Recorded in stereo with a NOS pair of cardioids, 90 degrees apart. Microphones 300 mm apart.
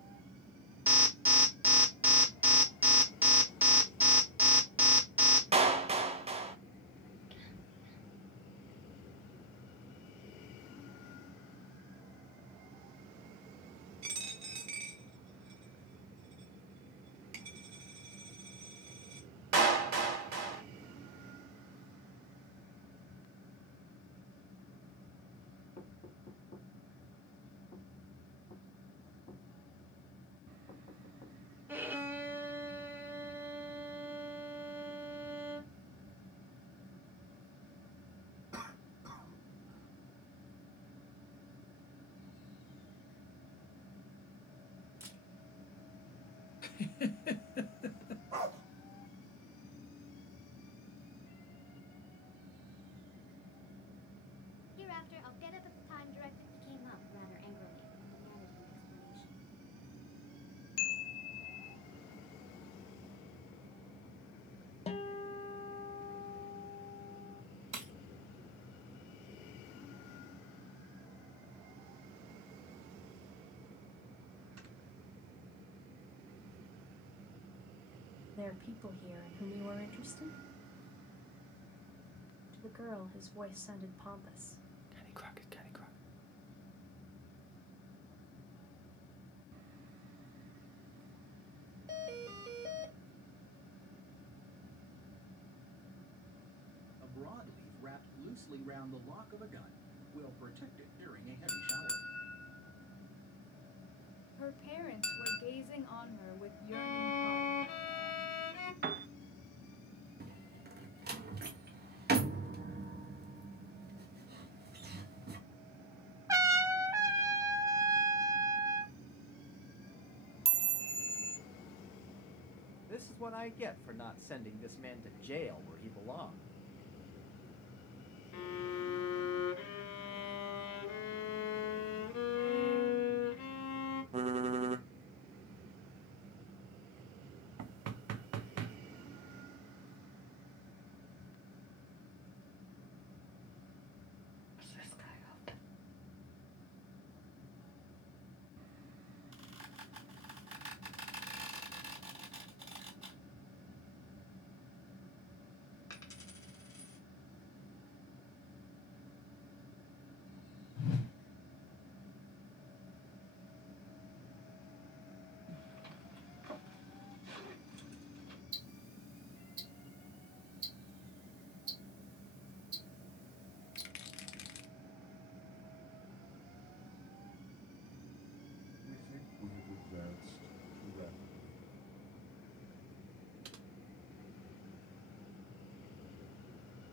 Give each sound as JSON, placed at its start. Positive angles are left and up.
{"t": 0.9, "sound": "an alarm", "azimuth_deg": -5, "distance_m": 1.6}
{"t": 5.5, "sound": "a clap", "azimuth_deg": -20, "distance_m": 0.8}
{"t": 7.3, "sound": "whispering", "azimuth_deg": -25, "distance_m": 2.5}
{"t": 14.0, "sound": "a dropped coin", "azimuth_deg": -65, "distance_m": 1.4}
{"t": 19.5, "sound": "a clap", "azimuth_deg": -60, "distance_m": 2.0}
{"t": 25.8, "sound": "knocking", "azimuth_deg": 25, "distance_m": 2.0}
{"t": 31.7, "sound": "a violin", "azimuth_deg": -5, "distance_m": 0.8}
{"t": 38.5, "sound": "a cough", "azimuth_deg": -15, "distance_m": 3.0}
{"t": 45.0, "sound": "a camera shutter", "azimuth_deg": -10, "distance_m": 2.0}
{"t": 46.6, "sound": "a giggle", "azimuth_deg": 30, "distance_m": 0.7}
{"t": 48.3, "sound": "a dog barking", "azimuth_deg": -25, "distance_m": 2.0}
{"t": 54.8, "sound": "a woman speaking", "azimuth_deg": 60, "distance_m": 1.0}
{"t": 56.5, "sound": "a woman speaking", "azimuth_deg": 35, "distance_m": 1.7}
{"t": 60.8, "sound": "a chime", "azimuth_deg": 55, "distance_m": 0.8}
{"t": 64.9, "sound": "a guitar", "azimuth_deg": 20, "distance_m": 0.6}
{"t": 67.7, "sound": "breaking glass", "azimuth_deg": -25, "distance_m": 2.5}
{"t": 74.6, "sound": "snoring", "azimuth_deg": -60, "distance_m": 2.0}
{"t": 78.3, "sound": "a woman speaking", "azimuth_deg": -10, "distance_m": 2.5}
{"t": 84.9, "sound": "whispering", "azimuth_deg": 0, "distance_m": 0.9}
{"t": 91.9, "sound": "a doorbell", "azimuth_deg": -10, "distance_m": 2.5}
{"t": 97.0, "sound": "a man speaking", "azimuth_deg": -10, "distance_m": 2.0}
{"t": 101.5, "sound": "a clink", "azimuth_deg": 5, "distance_m": 0.8}
{"t": 104.4, "sound": "a woman speaking", "azimuth_deg": 60, "distance_m": 0.9}
{"t": 106.7, "sound": "a violin", "azimuth_deg": 60, "distance_m": 1.0}
{"t": 108.8, "sound": "a piano", "azimuth_deg": -35, "distance_m": 0.7}
{"t": 110.2, "sound": "a door slam", "azimuth_deg": -35, "distance_m": 1.1}
{"t": 116.3, "sound": "a trumpet", "azimuth_deg": -10, "distance_m": 1.0}
{"t": 120.5, "sound": "a chime", "azimuth_deg": -20, "distance_m": 0.8}
{"t": 122.9, "sound": "a man speaking", "azimuth_deg": 5, "distance_m": 1.1}
{"t": 128.3, "sound": "a violin", "azimuth_deg": 70, "distance_m": 0.8}
{"t": 134.1, "sound": "typing on a keyboard", "azimuth_deg": -25, "distance_m": 0.6}
{"t": 137.6, "sound": "knocking", "azimuth_deg": -55, "distance_m": 0.8}
{"t": 144.6, "sound": "whispering", "azimuth_deg": 0, "distance_m": 1.9}
{"t": 149.3, "sound": "a squeak", "azimuth_deg": -20, "distance_m": 2.5}
{"t": 155.9, "sound": "a dropped coin", "azimuth_deg": 10, "distance_m": 1.5}
{"t": 160.8, "sound": "a whoosh", "azimuth_deg": 60, "distance_m": 1.1}
{"t": 165.5, "sound": "a zipper", "azimuth_deg": -35, "distance_m": 2.5}
{"t": 168.5, "sound": "ticking", "azimuth_deg": -50, "distance_m": 1.8}
{"t": 173.8, "sound": "a rattle", "azimuth_deg": 65, "distance_m": 0.6}
{"t": 178.8, "sound": "a man speaking", "azimuth_deg": -25, "distance_m": 2.5}
{"t": 183.4, "sound": "typing on a keyboard", "azimuth_deg": -70, "distance_m": 0.8}